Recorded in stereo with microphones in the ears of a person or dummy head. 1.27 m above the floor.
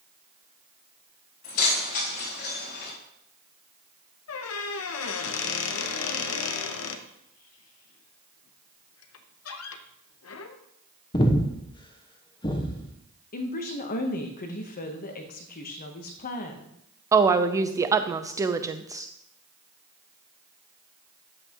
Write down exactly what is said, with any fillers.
In Britain only could he further the execution of his plan. Oh, I will use the utmost diligence.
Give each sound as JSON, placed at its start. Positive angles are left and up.
{"t": 1.4, "sound": "keys jangling", "side_deg": 55, "distance_m": 4.0}
{"t": 4.3, "sound": "a squeak", "side_deg": 80, "distance_m": 0.8}
{"t": 11.1, "sound": "breathing", "side_deg": 25, "distance_m": 0.9}
{"t": 13.3, "sound": "a woman speaking", "side_deg": 50, "distance_m": 1.1}
{"t": 17.1, "sound": "a woman speaking", "side_deg": -15, "distance_m": 0.6}